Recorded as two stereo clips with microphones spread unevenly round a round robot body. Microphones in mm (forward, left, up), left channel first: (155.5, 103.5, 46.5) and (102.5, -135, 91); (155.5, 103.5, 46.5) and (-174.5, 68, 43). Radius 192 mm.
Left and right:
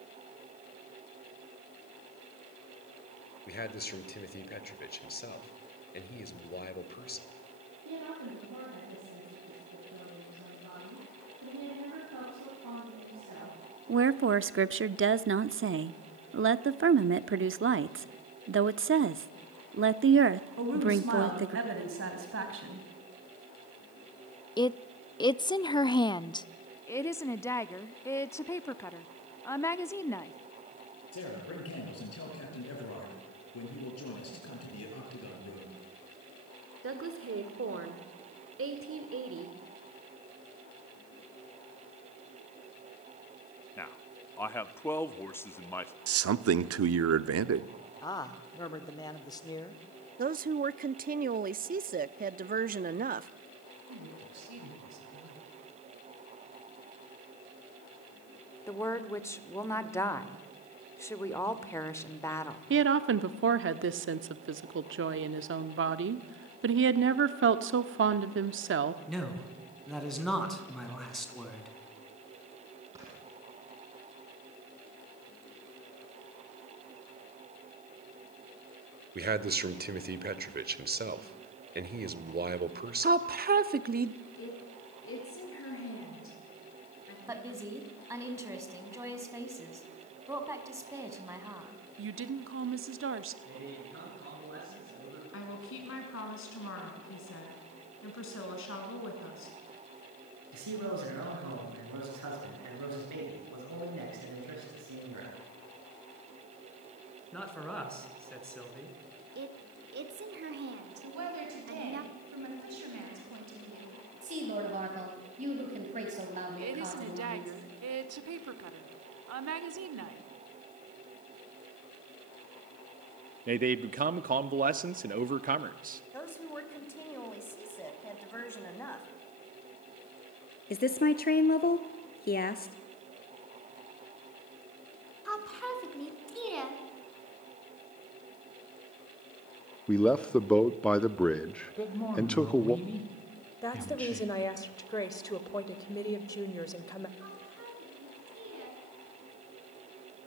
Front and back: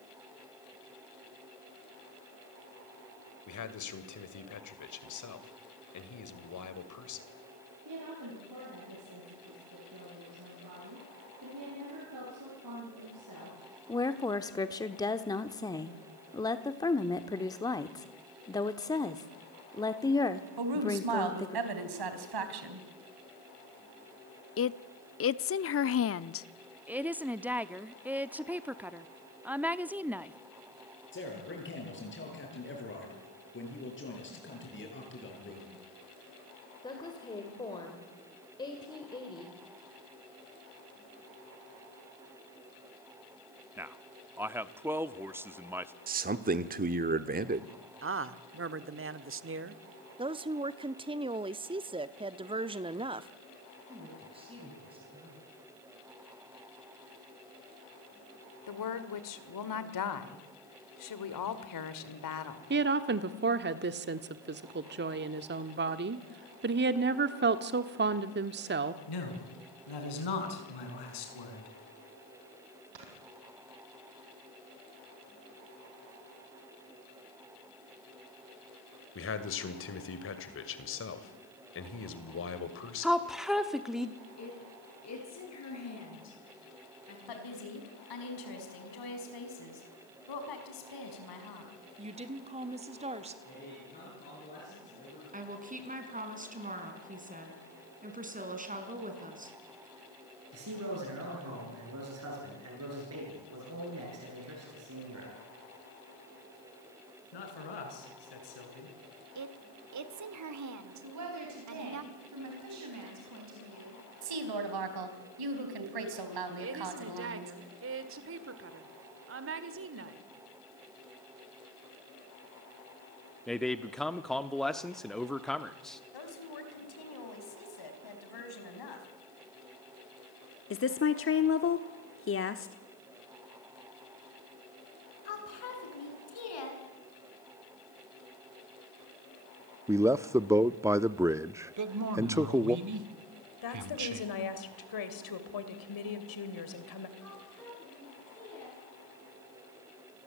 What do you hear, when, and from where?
3.5 s a man speaking: 35° left, 2.5 m
7.8 s a woman speaking: 130° right, 9 m
13.9 s a woman speaking: 70° right, 1.1 m
20.6 s a woman speaking: 155° right, 3.5 m
24.6 s a woman speaking: 25° left, 0.8 m
26.9 s a woman speaking: 110° left, 0.8 m
31.1 s a man speaking: 60° left, 9 m
36.8 s a woman speaking: 70° right, 2.5 m
43.8 s a man speaking: 115° left, 0.9 m
46.1 s a man speaking: 115° right, 1.0 m
48.0 s a man speaking: 140° left, 1.1 m
50.2 s a woman speaking: 125° right, 0.7 m
53.9 s a woman speaking: 100° right, 4.5 m
58.7 s a woman speaking: 5° left, 2.5 m
62.7 s a woman speaking: 130° right, 1.1 m
69.1 s a man speaking: 10° right, 5.5 m
73.0 s snoring: 175° left, 5.5 m
79.2 s a man speaking: 50° right, 2 m
83.0 s a woman speaking: 90° right, 1.4 m
84.4 s a woman speaking: 45° left, 9 m
87.3 s a woman speaking: 20° right, 5.5 m
92.0 s a woman speaking: 110° right, 1.2 m
93.5 s a man speaking: 65° right, 10 m
95.3 s a woman speaking: 120° left, 5 m
100.5 s a man speaking: 120° right, 9.5 m
107.3 s a man speaking: 10° right, 7 m
109.3 s a woman speaking: 155° right, 2.0 m
111.0 s a woman speaking: 130° right, 4.5 m
114.2 s a woman speaking: 175° right, 4 m
116.6 s a woman speaking: 125° right, 1.7 m
123.5 s a man speaking: 80° right, 0.8 m
126.1 s a woman speaking: straight ahead, 4.5 m
130.7 s a woman speaking: 50° left, 1.2 m
135.2 s a woman speaking: 10° right, 6 m
139.9 s a man speaking: 120° left, 0.7 m
141.8 s a man speaking: 160° left, 2.5 m
143.6 s a woman speaking: 5° left, 3 m
147.2 s a woman speaking: 75° right, 10 m